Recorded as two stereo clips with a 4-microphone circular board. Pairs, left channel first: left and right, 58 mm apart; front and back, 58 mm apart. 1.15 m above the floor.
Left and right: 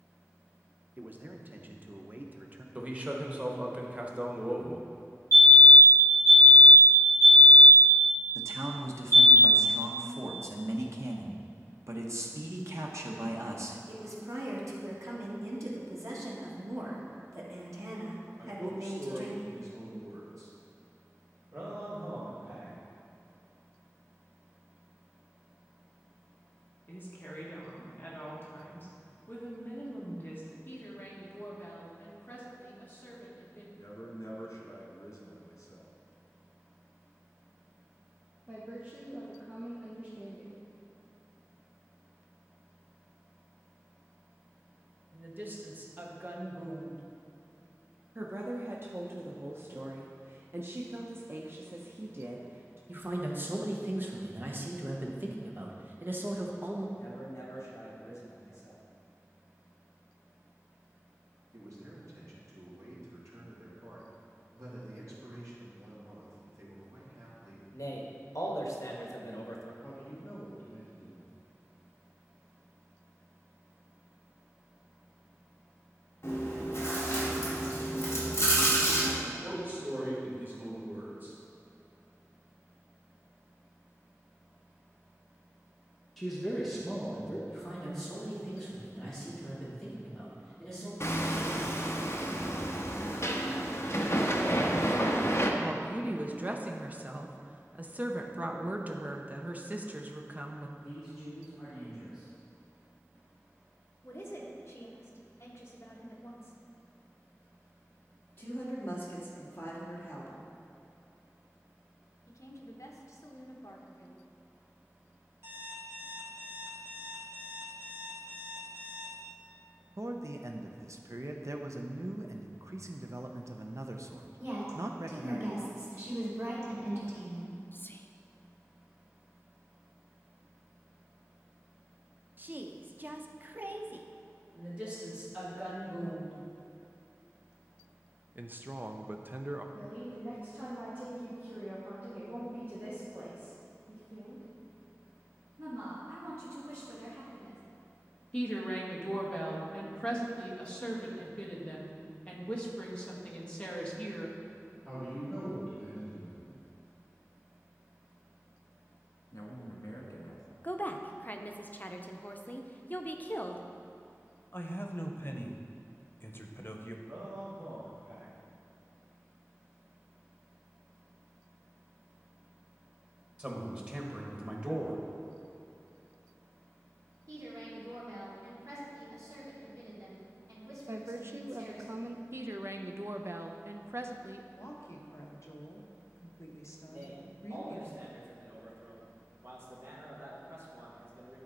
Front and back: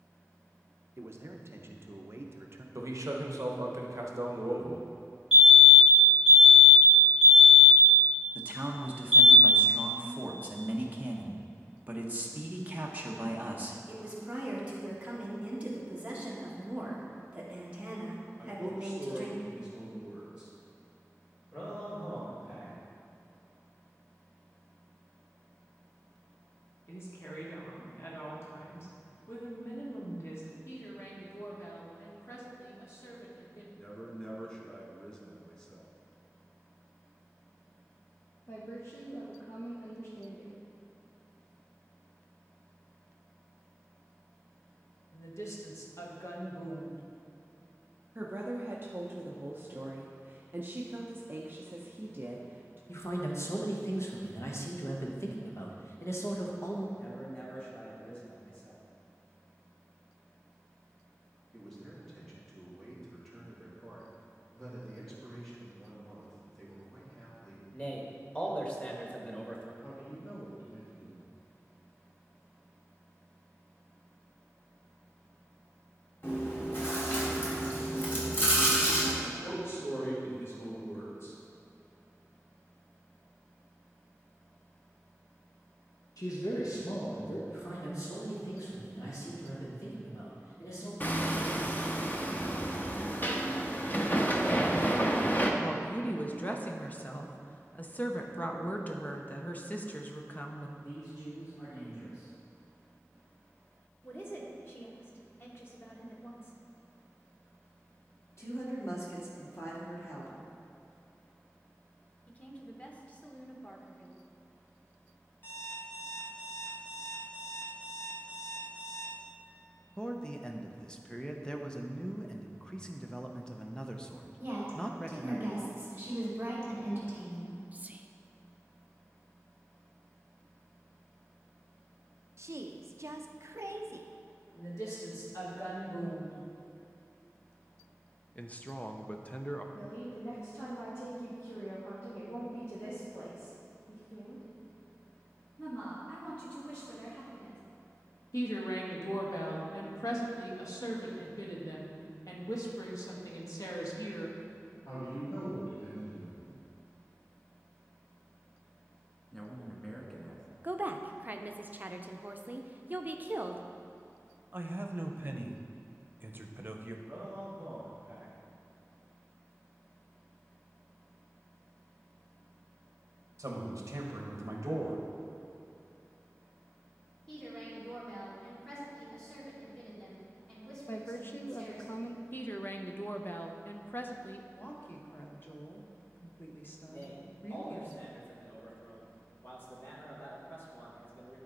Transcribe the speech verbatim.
It was their intention to await the return. So he shut himself up and cast down the wall. The town was defended by strong forts and many cannon, but its speedy capture by us. It was prior to their coming into the possession of Moore that Montana had been made to drink. It is carried on at all times with a minimum distance. Peter rang the doorbell, and presently a servant appeared. Never, never should I have risen myself. By virtue of a common understanding. In the distance, a gun boomed. Her brother had told her the whole story, and she felt as anxious as he did. You find out so many things from me that I seem to have been thinking about in a sort of almost. Never, never should I have risen myself. It was their intention to await the return of their partner, but at the expiration of one month, they were quite happily. Nay, all their standards have been overthrown. How do you know what you do? Tell the story in his own words. She is very small and very. You find out so many things from me that I seem to have been thinking about. It is so. While Beauty was dressing herself, a servant brought word to her that her sisters would come with. These Jews are dangerous. What is it? She asked, anxious about him at once. Two hundred muskets and five hundred cavalry. He came to the best saloon of Barkerville. Toward the end of this period, there was a new and increasing development of another sort. Yet, not to her guests, she was bright and entertaining. See. She's just crazy. In the distance, a gun boomed. In strong but tender arms. Billy, the next time I take you curio hunting, it won't be to this place. You feel? Mama, I want you to wish for their happiness. Peter rang the doorbell, and presently a servant admitted them, and whispering something in Sarah's ear. How do you know what you did? No one American. Go back, cried Missus Chatterton hoarsely. You'll be killed. I have no penny, answered Pinocchio. Oh, someone was tampering with my door. Peter rang the doorbell, and presently a servant admitted them, and whispered. By virtue of a common. Peter rang the doorbell, and presently. Walk, you cried Joel, completely stunned. All your standards have been overthrown, whilst the banner of that press one has been removed.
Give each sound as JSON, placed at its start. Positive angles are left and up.
{"t": 1.0, "sound": "a man speaking", "azimuth_deg": -140, "distance_m": 0.7}
{"t": 2.8, "sound": "a man speaking", "azimuth_deg": -155, "distance_m": 0.9}
{"t": 5.3, "sound": "a fire alarm", "azimuth_deg": -85, "distance_m": 2.5}
{"t": 8.3, "sound": "a man speaking", "azimuth_deg": -120, "distance_m": 0.9}
{"t": 13.9, "sound": "a woman speaking", "azimuth_deg": -115, "distance_m": 1.6}
{"t": 18.4, "sound": "a man speaking", "azimuth_deg": -105, "distance_m": 2.5}
{"t": 21.5, "sound": "a man speaking", "azimuth_deg": -75, "distance_m": 2.5}
{"t": 26.9, "sound": "a woman speaking", "azimuth_deg": 40, "distance_m": 1.5}
{"t": 30.6, "sound": "a woman speaking", "azimuth_deg": 35, "distance_m": 1.7}
{"t": 33.8, "sound": "a man speaking", "azimuth_deg": 70, "distance_m": 1.8}
{"t": 38.5, "sound": "a woman speaking", "azimuth_deg": -30, "distance_m": 0.9}
{"t": 45.1, "sound": "a woman speaking", "azimuth_deg": -30, "distance_m": 1.2}
{"t": 48.1, "sound": "a woman speaking", "azimuth_deg": -130, "distance_m": 0.6}
{"t": 52.9, "sound": "a man speaking", "azimuth_deg": -35, "distance_m": 1.0}
{"t": 57.0, "sound": "a man speaking", "azimuth_deg": 55, "distance_m": 2.5}
{"t": 61.5, "sound": "a man speaking", "azimuth_deg": -85, "distance_m": 2.5}
{"t": 67.7, "sound": "a man speaking", "azimuth_deg": 70, "distance_m": 1.2}
{"t": 69.8, "sound": "a man speaking", "azimuth_deg": 40, "distance_m": 1.1}
{"t": 76.2, "sound": "chewing", "azimuth_deg": 50, "distance_m": 1.5}
{"t": 79.2, "sound": "a man speaking", "azimuth_deg": -40, "distance_m": 2.5}
{"t": 86.2, "sound": "a man speaking", "azimuth_deg": 5, "distance_m": 1.0}
{"t": 87.5, "sound": "a man speaking", "azimuth_deg": 10, "distance_m": 2.5}
{"t": 91.0, "sound": "hammering", "azimuth_deg": 55, "distance_m": 0.7}
{"t": 95.6, "sound": "a woman speaking", "azimuth_deg": -40, "distance_m": 0.7}
{"t": 100.8, "sound": "a man speaking", "azimuth_deg": 10, "distance_m": 2.5}
{"t": 104.0, "sound": "a woman speaking", "azimuth_deg": 50, "distance_m": 1.5}
{"t": 108.4, "sound": "a woman speaking", "azimuth_deg": 35, "distance_m": 1.8}
{"t": 112.3, "sound": "a woman speaking", "azimuth_deg": 65, "distance_m": 1.1}
{"t": 115.4, "sound": "an alarm clock", "azimuth_deg": -50, "distance_m": 1.8}
{"t": 120.0, "sound": "a man speaking", "azimuth_deg": -70, "distance_m": 0.6}
{"t": 124.4, "sound": "a woman speaking", "azimuth_deg": -125, "distance_m": 2.5}
{"t": 127.7, "sound": "whispering", "azimuth_deg": 125, "distance_m": 0.5}
{"t": 132.4, "sound": "a woman speaking", "azimuth_deg": -145, "distance_m": 0.6}
{"t": 134.5, "sound": "a woman speaking", "azimuth_deg": -20, "distance_m": 2.5}
{"t": 138.3, "sound": "a man speaking", "azimuth_deg": -50, "distance_m": 0.5}
{"t": 139.8, "sound": "a woman speaking", "azimuth_deg": -35, "distance_m": 1.6}
{"t": 145.6, "sound": "a woman speaking", "azimuth_deg": -65, "distance_m": 1.8}
{"t": 148.3, "sound": "a woman speaking", "azimuth_deg": 20, "distance_m": 1.4}
{"t": 154.8, "sound": "a man speaking", "azimuth_deg": 5, "distance_m": 2.5}
{"t": 159.3, "sound": "a man speaking", "azimuth_deg": 80, "distance_m": 1.5}
{"t": 160.6, "sound": "a woman speaking", "azimuth_deg": 135, "distance_m": 0.5}
{"t": 164.5, "sound": "a man speaking", "azimuth_deg": 130, "distance_m": 0.7}
{"t": 167.1, "sound": "a man speaking", "azimuth_deg": -105, "distance_m": 1.7}
{"t": 173.4, "sound": "a man speaking", "azimuth_deg": -155, "distance_m": 1.1}
{"t": 177.3, "sound": "a woman speaking", "azimuth_deg": -75, "distance_m": 3.0}
{"t": 180.9, "sound": "a woman speaking", "azimuth_deg": -45, "distance_m": 0.6}
{"t": 182.3, "sound": "a woman speaking", "azimuth_deg": -50, "distance_m": 0.6}
{"t": 184.6, "sound": "a woman speaking", "azimuth_deg": 55, "distance_m": 1.1}
{"t": 186.9, "sound": "a man speaking", "azimuth_deg": -50, "distance_m": 1.8}